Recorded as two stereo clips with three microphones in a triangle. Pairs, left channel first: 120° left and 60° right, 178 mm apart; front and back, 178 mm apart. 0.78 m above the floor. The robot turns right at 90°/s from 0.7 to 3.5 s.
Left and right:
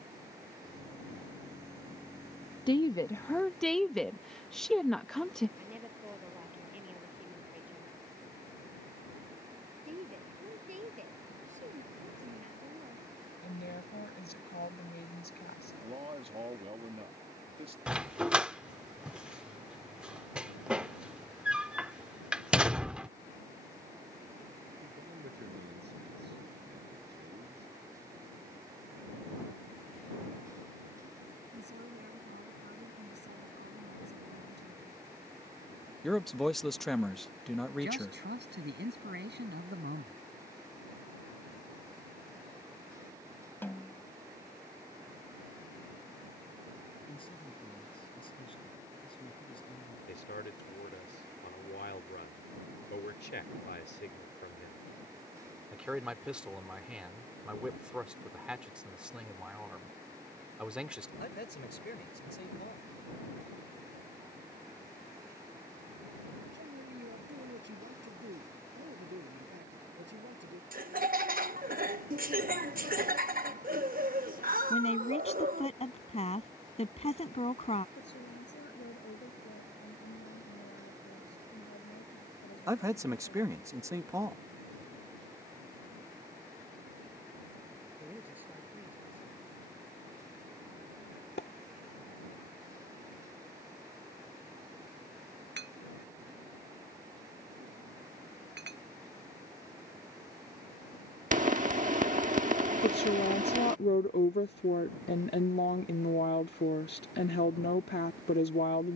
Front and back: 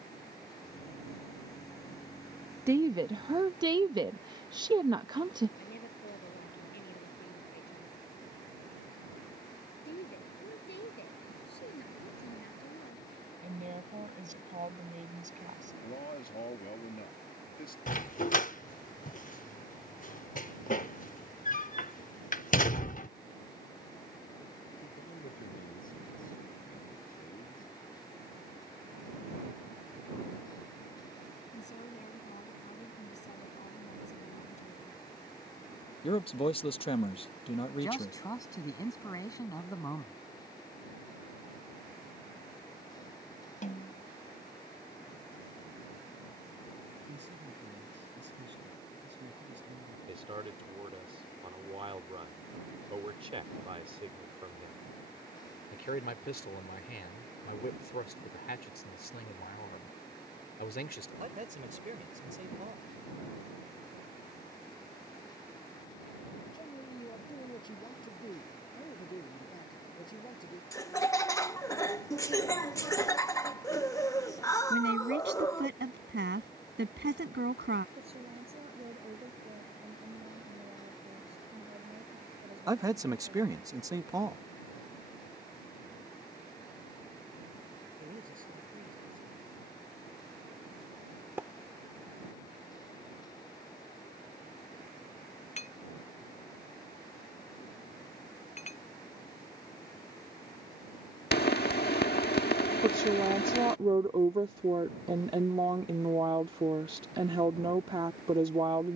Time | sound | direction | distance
2.7 | a woman speaking | 130° left | ?
5.6 | a woman speaking | 20° left | ?
9.8 | a woman speaking | 15° right | ?
13.4 | a woman speaking | 135° left | ?
15.8 | a man speaking | 10° right | ?
17.9 | a dog barking | 25° left | ?
24.8 | a man speaking | 40° right | ?
31.5 | a woman speaking | 45° right | ?
36.0 | a man speaking | 35° left | ?
37.8 | a man speaking | 70° right | ?
43.6 | a snare drum | 40° left | ?
47.1 | a man speaking | straight behind | ?
50.1 | a man speaking | 125° left | ?
55.7 | a man speaking | 25° left | ?
61.2 | a man speaking | 140° left | ?
66.5 | a man speaking | 65° right | ?
70.7 | laughter | 70° right | ?
74.7 | a woman speaking | 175° left | ?
78.0 | a woman speaking | 125° left | ?
82.7 | a man speaking | 120° right | ?
88.0 | a man speaking | 140° right | ?
91.4 | a splash | 105° left | ?
95.6 | a clink | 50° right | ?
101.3 | a pop | 20° right | ?
102.8 | a woman speaking | 120° left | ?